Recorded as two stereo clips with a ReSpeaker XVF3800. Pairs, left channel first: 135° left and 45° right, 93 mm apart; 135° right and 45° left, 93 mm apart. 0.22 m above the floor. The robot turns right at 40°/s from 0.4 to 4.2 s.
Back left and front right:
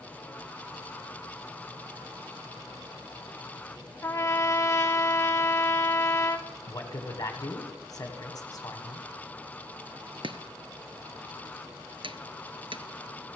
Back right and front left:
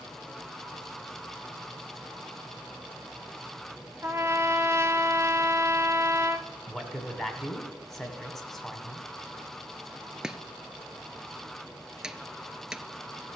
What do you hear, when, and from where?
4.0 s a trumpet: 85° left, 0.7 m; by 6.5 s 95° left, 0.7 m
6.7 s a man speaking: 140° left, 1.8 m
10.2 s chopping: 35° right, 0.6 m